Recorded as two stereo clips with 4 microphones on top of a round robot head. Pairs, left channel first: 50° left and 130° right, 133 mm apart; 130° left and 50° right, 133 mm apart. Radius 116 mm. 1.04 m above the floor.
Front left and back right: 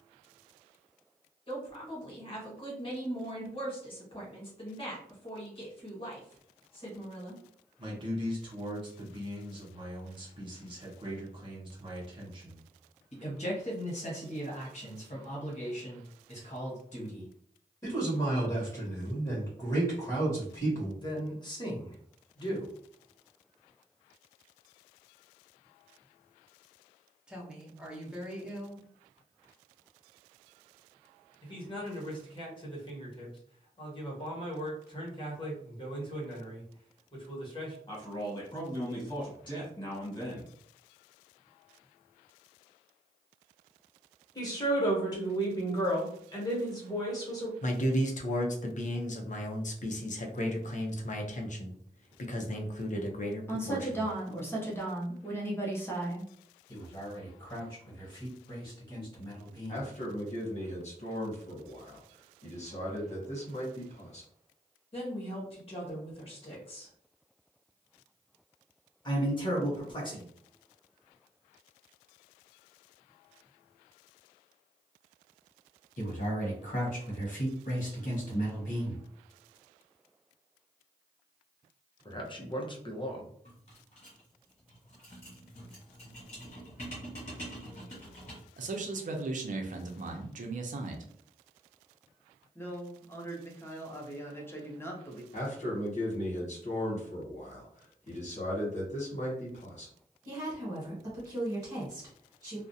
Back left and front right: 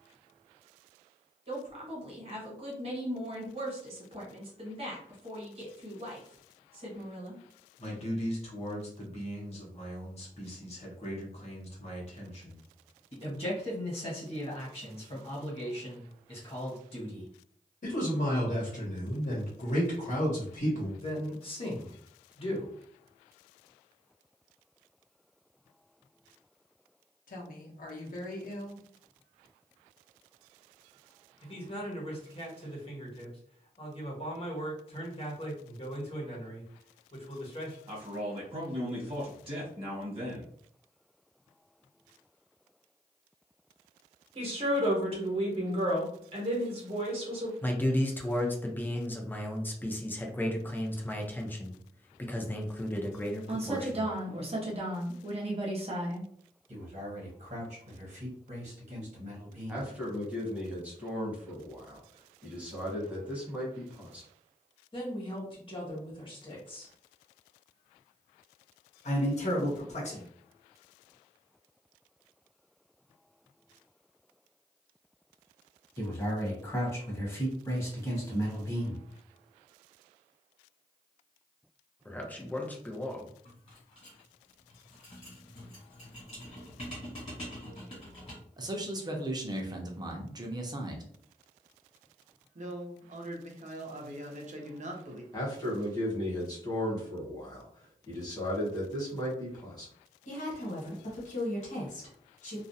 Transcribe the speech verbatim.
You'll probably have a good many more and worse disappointments than that before you get through life, said Marilla. My duties towards the beings of my own species have greater claims to my attention. The objective necessity of actions from obligation is called duty. It was a mild afternoon, and great crowds of people. Then sing, do. Tell me, are you very ill? If he's not an aristocrat to the fingertips, I'll give up all my work, turn Catholic, and go into a nunnery, which will distress you. After all, they probably only thought of death now and then. He strode over to the weeping girl, and in his voice was a... My duties towards the beings of my own species had greater claims to my attention, because they included a greater proportion. On such a dawn, or such a dawn, would anybody sigh? He was already crouched with her feet braced against a metal beam. After McGivney had stormed for a while, he decided that this might be possible. Then we helped each other with our sticks. I am in terrible perplexity. He was already crouched with her feet braced against a metal beam. Perhaps she once belonged. A socialist revolutionary friend of mine drew me aside. No, honored Mikhail Avianich, I do not believe. After McGivney had stormed for a while, he decided that this might be possible. He had, however, a peculiar taste. She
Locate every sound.
1.5 s a woman speaking: straight ahead, 1.2 m
7.8 s a man speaking: 175° left, 1.0 m
13.1 s a man speaking: 85° left, 1.3 m
17.8 s a man speaking: 110° left, 1.1 m
21.0 s a man speaking: 95° left, 1.0 m
27.3 s a woman speaking: 145° left, 0.8 m
31.4 s a man speaking: 95° left, 1.2 m
37.9 s a man speaking: 5° right, 1.3 m
44.4 s a woman speaking: 10° right, 1.1 m
47.6 s a man speaking: 55° left, 0.6 m
53.5 s a woman speaking: 20° right, 0.7 m
56.7 s a man speaking: 10° right, 1.1 m
59.7 s a man speaking: 30° left, 1.1 m
64.9 s a woman speaking: 85° left, 1.3 m
69.0 s a man speaking: 100° left, 1.0 m
76.0 s a man speaking: 65° left, 1.1 m
82.0 s a man speaking: 60° left, 0.7 m
83.5 s a rattle: 85° left, 1.5 m
88.6 s a man speaking: 110° right, 0.6 m
92.5 s a man speaking: 25° right, 0.7 m
95.3 s a man speaking: 75° left, 1.2 m
100.2 s a woman speaking: 165° left, 1.1 m